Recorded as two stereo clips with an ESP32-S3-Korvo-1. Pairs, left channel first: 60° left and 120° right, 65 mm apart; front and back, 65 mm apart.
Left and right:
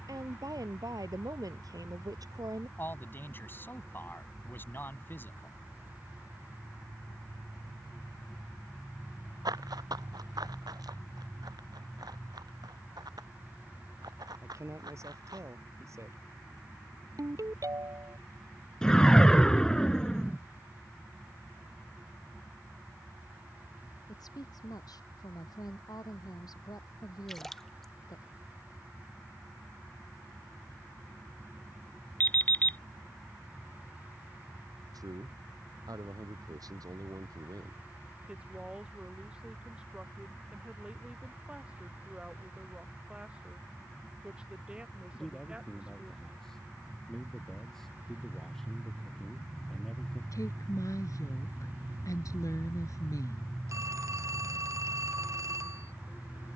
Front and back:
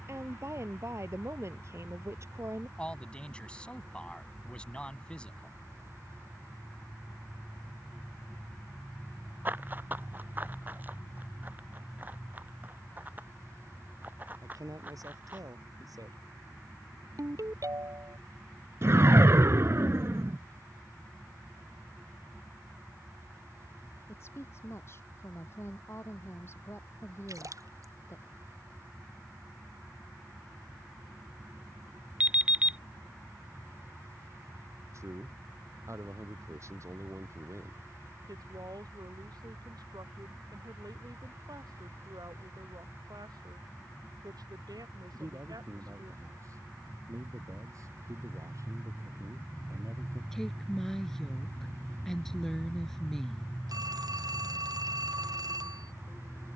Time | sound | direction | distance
0.1 | a woman speaking | 135° right | ?
2.8 | a man speaking | 60° left | ?
9.4 | running footsteps | 120° right | ?
14.4 | a man speaking | 160° right | ?
17.2 | a ringtone | 145° right | ?
18.8 | a whoosh | 140° left | ?
24.1 | a woman speaking | 50° left | ?
27.3 | a splash | 145° left | ?
32.2 | an alarm clock | 115° left | ?
34.9 | a man speaking | 135° right | ?
38.3 | a woman speaking | 165° left | ?
45.1 | a man speaking | 145° left | ?
50.3 | a woman speaking | 85° left | ?
53.7 | a phone ringing | 160° right | ?